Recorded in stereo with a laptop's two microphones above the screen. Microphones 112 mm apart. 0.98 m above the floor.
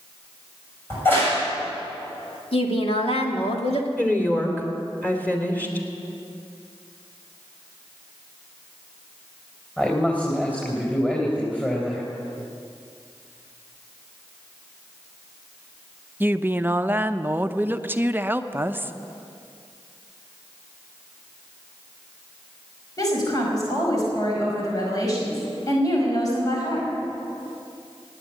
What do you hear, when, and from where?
0.9 s a crack: 20° left (ahead or behind), 6.5 m
2.5 s a woman speaking: 70° left (ahead or behind), 2 m
4.0 s a woman speaking: 15° left (ahead or behind), 3.5 m
9.8 s a man speaking: 15° left (ahead or behind), 4 m
16.2 s a woman speaking: 20° right (ahead or behind), 0.7 m
23.0 s a woman speaking: 35° left (ahead or behind), 5 m